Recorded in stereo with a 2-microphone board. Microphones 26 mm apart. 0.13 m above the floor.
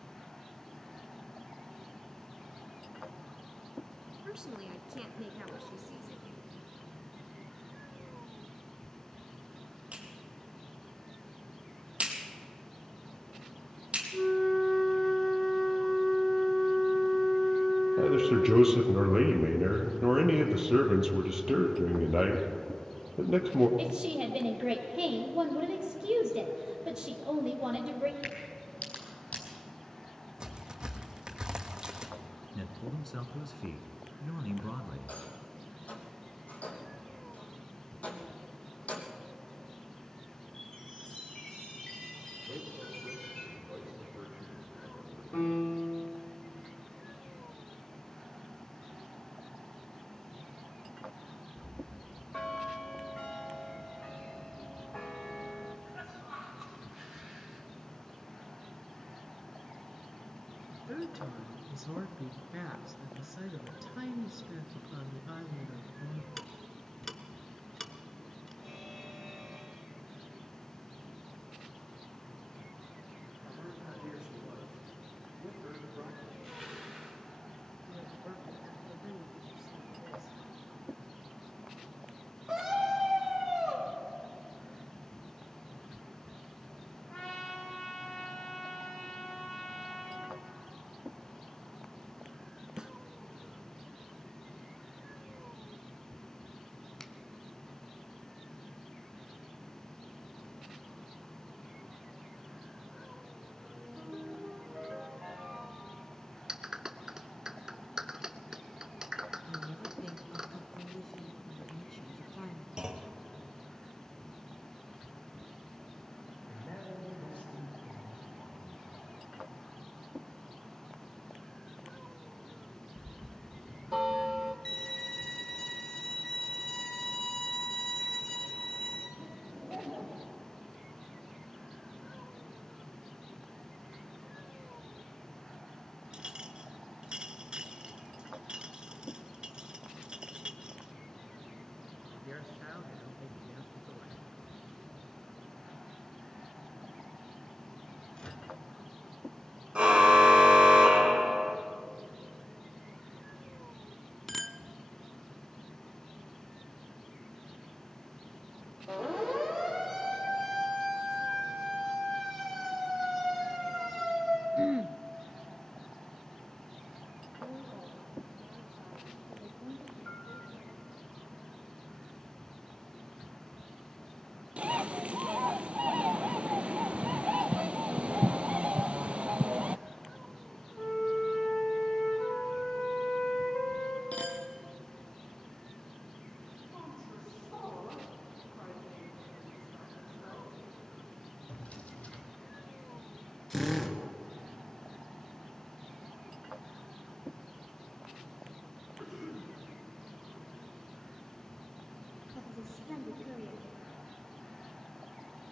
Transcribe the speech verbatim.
Personally, I can't make out what she sees in you. Neither Sir Joseph nor Lady Maynard, nor any of the servants were disturbed during the night. But next morning... If she had been in great pain, one would have excused it, but she only wanted to bring... Ned pulled himself to his feet, yawning broadly. Third time, his heart beat fast at the sight of a tiny speck upon the island of Orpheus. I heard how dear she was. What bird brought her? It was perfect for the room just like this. Child, I don't think the answer's away. That was a splendid period.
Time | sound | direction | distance
4.2 | a woman speaking | 30° right (ahead or behind) | 1.6 m
9.9 | a clap | 55° right (ahead or behind) | 3.5 m
14.1 | a flute | 10° left (ahead or behind) | 0.8 m
18.0 | a man speaking | 15° right (ahead or behind) | 3 m
23.8 | a woman speaking | 30° right (ahead or behind) | 3.5 m
28.2 | a crack | 75° left (ahead or behind) | 4.5 m
30.4 | a crack | 30° right (ahead or behind) | 2.5 m
32.5 | a man speaking | 10° left (ahead or behind) | 1.1 m
35.1 | a rattle | 75° left (ahead or behind) | 3.5 m
40.5 | a chime | 30° left (ahead or behind) | 7 m
42.4 | a man speaking | 30° right (ahead or behind) | 9.5 m
45.3 | a piano | 75° left (ahead or behind) | 5 m
51.6 | a bell | 30° left (ahead or behind) | 2.5 m
55.9 | a cough | 5° right (ahead or behind) | 8 m
60.7 | a woman speaking | 15° right (ahead or behind) | 1.9 m
66.4 | ticking | 5° left (ahead or behind) | 1.2 m
68.6 | a buzzer | 5° left (ahead or behind) | 4 m
73.4 | a man speaking | 30° right (ahead or behind) | 6.5 m
76.3 | crushing | 10° left (ahead or behind) | 7 m
77.9 | a woman speaking | 15° right (ahead or behind) | 1.3 m
82.5 | a scream | 20° right (ahead or behind) | 8 m
87.1 | a trumpet | 40° left (ahead or behind) | 7.5 m
92.8 | a snare drum | 35° right (ahead or behind) | 0.5 m
97.0 | a finger snap | 20° left (ahead or behind) | 1.0 m
103.6 | a ringtone | 10° left (ahead or behind) | 9 m
106.5 | a clap | 25° right (ahead or behind) | 1.1 m
109.5 | a woman speaking | 15° left (ahead or behind) | 1.6 m
112.8 | a clunk | 30° right (ahead or behind) | 2 m
116.5 | a man speaking | 70° left (ahead or behind) | 9.5 m
123.0 | a bell | 10° right (ahead or behind) | 0.9 m
124.7 | a violin | 20° left (ahead or behind) | 2.5 m
129.2 | laughter | 5° right (ahead or behind) | 6 m
136.1 | a clink | 40° right (ahead or behind) | 1.0 m
142.1 | a man speaking | centre (ahead or behind) | 1.3 m
148.2 | a microwave | 35° left (ahead or behind) | 1.4 m
149.8 | a car horn | 45° right (ahead or behind) | 2.5 m
154.3 | a clink | 5° left (ahead or behind) | 0.6 m
158.9 | a siren | 5° right (ahead or behind) | 4.5 m
164.6 | throat clearing | 50° right (ahead or behind) | 0.6 m
167.3 | a woman speaking | 45° right (ahead or behind) | 2.5 m
170.1 | a piano | 30° left (ahead or behind) | 6 m
174.6 | a bird | 60° right (ahead or behind) | 0.6 m
180.8 | a flute | 50° left (ahead or behind) | 5 m
184.1 | a clink | 75° left (ahead or behind) | 2.5 m
186.7 | a woman speaking | 20° left (ahead or behind) | 8.5 m
191.5 | a drawer | 65° left (ahead or behind) | 2 m
193.5 | a drill | 10° left (ahead or behind) | 2 m
199.0 | a cough | 10° right (ahead or behind) | 6 m
202.3 | a woman speaking | 5° left (ahead or behind) | 3 m